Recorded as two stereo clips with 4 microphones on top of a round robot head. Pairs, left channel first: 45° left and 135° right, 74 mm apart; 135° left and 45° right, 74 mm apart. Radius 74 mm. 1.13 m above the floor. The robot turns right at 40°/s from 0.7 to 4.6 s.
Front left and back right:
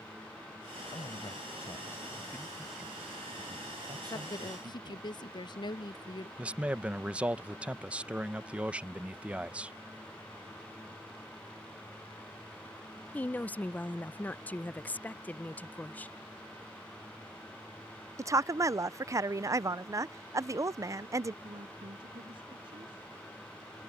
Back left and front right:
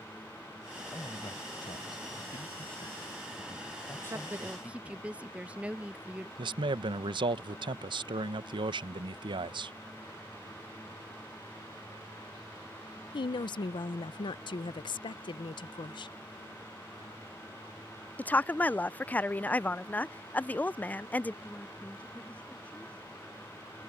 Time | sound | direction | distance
0.9 | a man speaking | 70° left | ?
4.0 | a woman speaking | 5° left | ?
6.4 | a man speaking | 60° right | ?
13.1 | a woman speaking | 120° left | ?
18.2 | a woman speaking | 165° right | ?
21.4 | a woman speaking | 150° right | ?